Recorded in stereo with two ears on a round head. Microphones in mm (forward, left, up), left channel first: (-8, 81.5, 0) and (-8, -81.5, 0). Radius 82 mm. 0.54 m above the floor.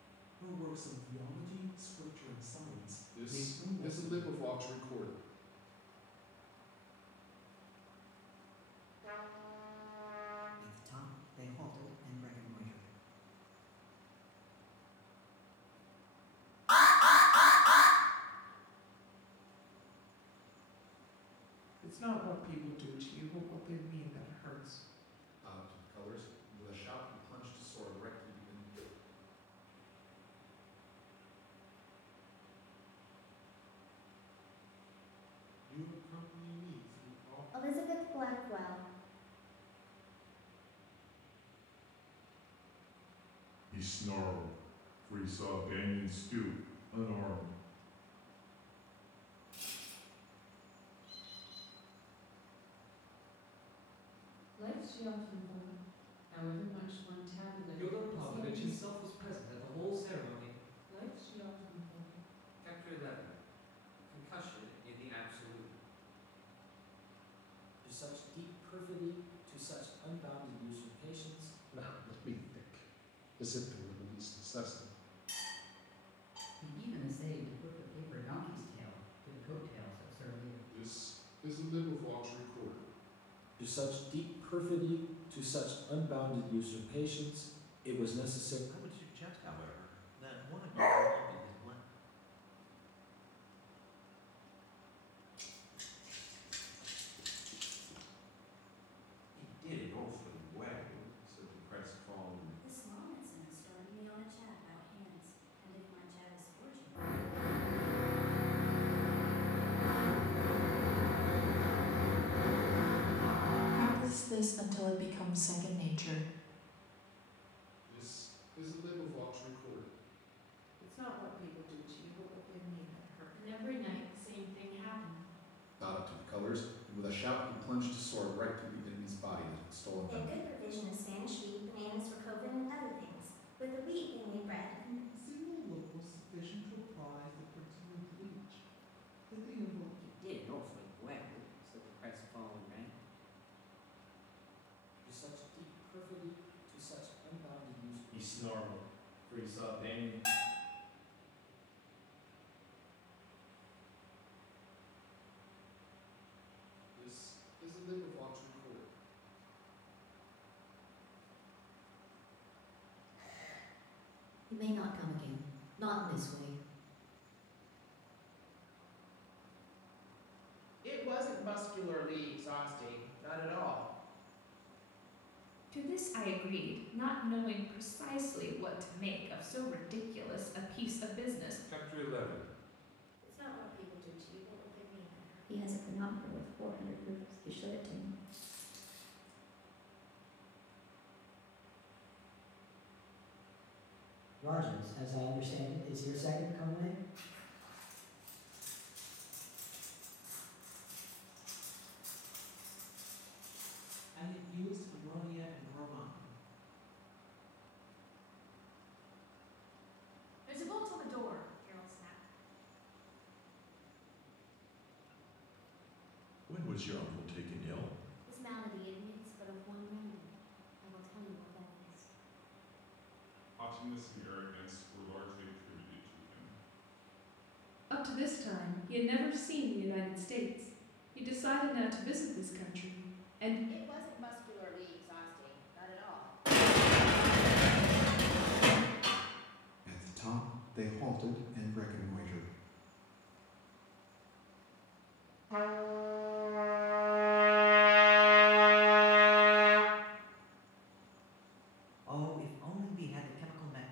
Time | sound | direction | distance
0.4 | a woman speaking | 30° right (ahead or behind) | 0.8 m
3.1 | a man speaking | 10° left (ahead or behind) | 0.9 m
9.0 | a trumpet | 45° right (ahead or behind) | 1.3 m
10.6 | a man speaking | 20° right (ahead or behind) | 0.7 m
16.7 | an alarm | centre (ahead or behind) | 0.7 m
21.8 | a woman speaking | 45° left (ahead or behind) | 0.8 m
25.4 | a man speaking | 10° left (ahead or behind) | 1.8 m
28.7 | a whoosh | 5° left (ahead or behind) | 1.3 m
35.7 | a man speaking | 40° left (ahead or behind) | 1.0 m
37.5 | a woman speaking | 15° left (ahead or behind) | 0.9 m
43.7 | a man speaking | 35° right (ahead or behind) | 1.4 m
49.5 | a rattle | 30° right (ahead or behind) | 1.6 m
51.0 | a bird | 15° right (ahead or behind) | 1.7 m
54.6 | a woman speaking | 30° left (ahead or behind) | 1.1 m
57.8 | a man speaking | 20° right (ahead or behind) | 1.3 m
60.9 | a woman speaking | 15° right (ahead or behind) | 1.8 m
62.6 | a man speaking | 10° left (ahead or behind) | 1.8 m
67.8 | a man speaking | 10° right (ahead or behind) | 1.2 m
71.7 | a man speaking | 5° left (ahead or behind) | 0.8 m
75.3 | cutlery clinking | 10° right (ahead or behind) | 2.0 m
76.6 | a man speaking | 35° left (ahead or behind) | 1.7 m
80.7 | a man speaking | 25° right (ahead or behind) | 1.2 m
83.6 | a man speaking | 10° right (ahead or behind) | 0.9 m
88.7 | a man speaking | 30° right (ahead or behind) | 0.6 m
90.8 | a dog barking | 20° left (ahead or behind) | 1.9 m
95.4 | running footsteps | 10° right (ahead or behind) | 1.9 m
99.3 | a man speaking | 15° left (ahead or behind) | 1.6 m
102.6 | a woman speaking | 15° left (ahead or behind) | 1.9 m
107.0 | a drill | 40° left (ahead or behind) | 0.9 m
113.8 | a woman speaking | 15° left (ahead or behind) | 0.7 m
117.9 | a man speaking | 15° left (ahead or behind) | 1.3 m
120.8 | a woman speaking | 15° left (ahead or behind) | 1.4 m
123.3 | a woman speaking | 40° right (ahead or behind) | 1.4 m
125.8 | a man speaking | 20° right (ahead or behind) | 0.9 m
130.1 | a woman speaking | 25° right (ahead or behind) | 1.6 m
135.1 | a woman speaking | 20° right (ahead or behind) | 0.8 m
140.0 | a man speaking | centre (ahead or behind) | 0.8 m
145.1 | a man speaking | 20° left (ahead or behind) | 0.9 m
148.1 | a man speaking | 35° right (ahead or behind) | 1.1 m
150.2 | a bell | 25° left (ahead or behind) | 0.9 m
157.0 | a man speaking | 30° right (ahead or behind) | 1.3 m
163.2 | a squeak | 25° left (ahead or behind) | 1.3 m
164.5 | a woman speaking | 55° right (ahead or behind) | 1.1 m
170.8 | a woman speaking | 20° left (ahead or behind) | 0.9 m
175.7 | a woman speaking | 40° left (ahead or behind) | 1.1 m
181.7 | a man speaking | 25° left (ahead or behind) | 1.1 m
183.2 | a woman speaking | 45° right (ahead or behind) | 1.4 m
185.5 | a woman speaking | 40° right (ahead or behind) | 1.0 m
188.3 | a crack | 30° left (ahead or behind) | 1.9 m
194.4 | a man speaking | 15° right (ahead or behind) | 1.7 m
197.2 | a zipper | 20° right (ahead or behind) | 1.8 m
204.2 | a woman speaking | 30° right (ahead or behind) | 1.8 m
210.5 | a woman speaking | 10° right (ahead or behind) | 1.2 m
216.5 | a man speaking | 5° left (ahead or behind) | 0.7 m
218.3 | a woman speaking | 15° right (ahead or behind) | 0.8 m
223.6 | a man speaking | 35° right (ahead or behind) | 1.6 m
227.9 | a woman speaking | 40° right (ahead or behind) | 0.8 m
233.7 | a woman speaking | 20° left (ahead or behind) | 0.7 m
236.4 | a rattle | 25° right (ahead or behind) | 1.0 m
239.8 | a man speaking | 10° right (ahead or behind) | 0.8 m
245.5 | a trumpet | 15° right (ahead or behind) | 0.8 m
252.1 | a man speaking | 10° right (ahead or behind) | 0.9 m